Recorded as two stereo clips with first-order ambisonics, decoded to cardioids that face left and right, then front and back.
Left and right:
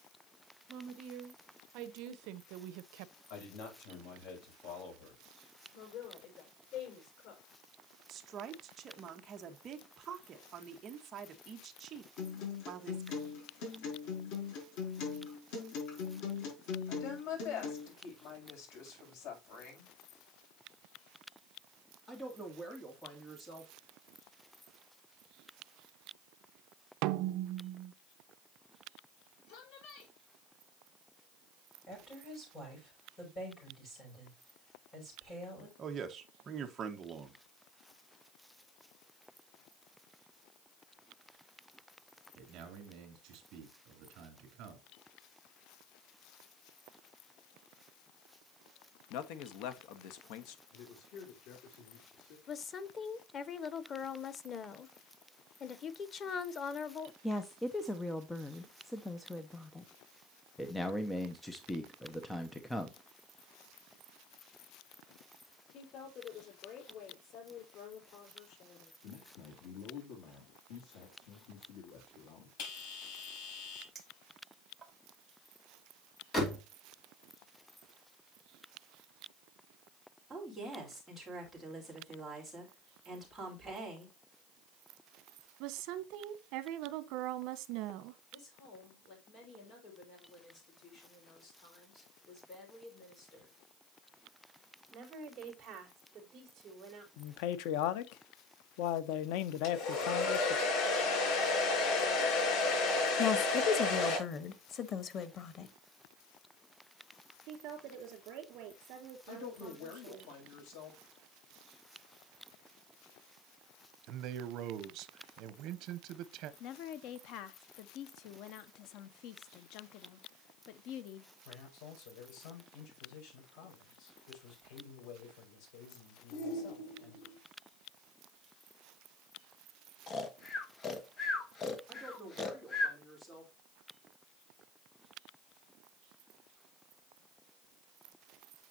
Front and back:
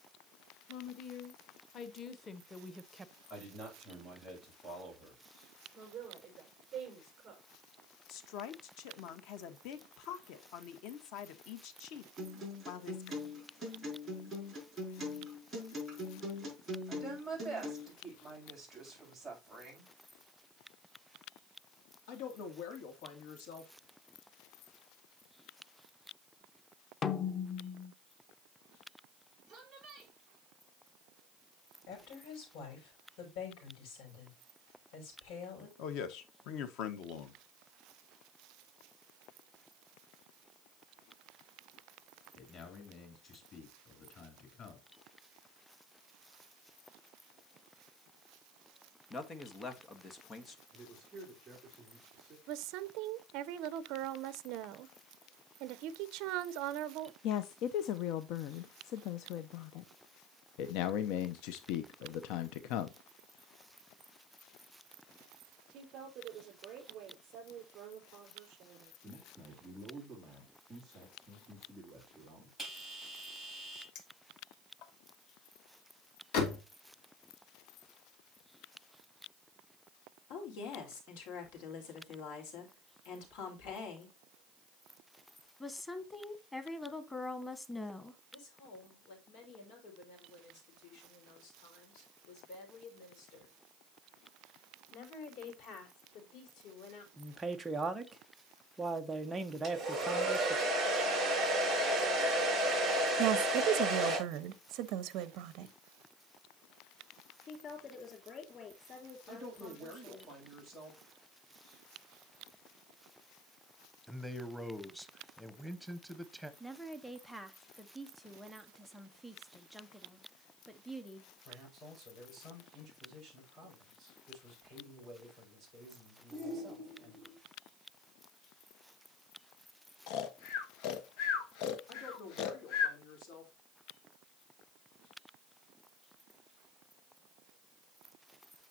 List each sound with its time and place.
0.7 s a woman speaking: 45° right, 1.4 m; by 3.1 s 105° right, 0.5 m
3.3 s a man speaking: 80° left, 6 m
5.7 s a woman speaking: 110° left, 5.5 m
8.1 s a woman speaking: 30° right, 1.2 m
12.2 s a guitar: 90° left, 6 m
16.9 s a woman speaking: 85° left, 7 m
22.1 s a woman speaking: 10° left, 2.5 m
27.0 s a snare drum: 65° right, 0.6 m
29.5 s a woman speaking: 100° left, 5.5 m
31.9 s a woman speaking: 20° left, 5.5 m
35.8 s a man speaking: 25° right, 1.2 m
42.4 s a man speaking: 55° right, 3 m
49.1 s a man speaking: 70° left, 1.3 m
50.7 s a man speaking: 105° left, 3.5 m
52.5 s a woman speaking: 150° left, 0.7 m
57.2 s a woman speaking: 10° left, 0.6 m
60.6 s a man speaking: 5° left, 0.7 m
65.7 s a woman speaking: 135° left, 4.5 m
69.0 s a man speaking: 90° left, 2.5 m
72.6 s a bell: 85° left, 7 m
74.0 s a clink: 10° right, 2.5 m
76.3 s a door slam: 15° left, 3 m
80.3 s a woman speaking: straight ahead, 4 m
85.6 s a woman speaking: 80° right, 1.1 m
88.3 s a woman speaking: 35° left, 5 m
94.9 s a woman speaking: 25° right, 3.5 m
97.2 s a man speaking: 100° left, 0.9 m
99.6 s a hair dryer: 100° left, 6 m
103.2 s a woman speaking: 145° left, 1.1 m
107.5 s a woman speaking: 60° right, 3 m
109.3 s a woman speaking: 85° left, 6.5 m
114.1 s a man speaking: 90° right, 0.9 m
116.6 s a woman speaking: 90° left, 0.8 m
121.5 s a man speaking: 90° left, 6 m
126.3 s a shout: 100° left, 5 m
130.1 s snoring: 25° left, 1.1 m
131.9 s a woman speaking: 10° left, 3.5 m